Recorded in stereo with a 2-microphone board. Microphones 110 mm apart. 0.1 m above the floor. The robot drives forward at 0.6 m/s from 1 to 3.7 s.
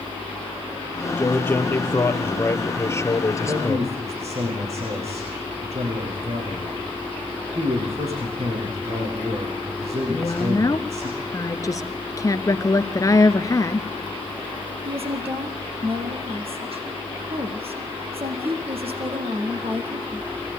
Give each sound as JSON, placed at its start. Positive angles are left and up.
{"t": 1.2, "sound": "a man speaking", "side_deg": 15, "distance_m": 3.0}
{"t": 3.4, "sound": "a man speaking", "side_deg": -70, "distance_m": 8.5}
{"t": 10.1, "sound": "a woman speaking", "side_deg": 30, "distance_m": 1.2}
{"t": 14.8, "sound": "a woman speaking", "side_deg": -60, "distance_m": 4.0}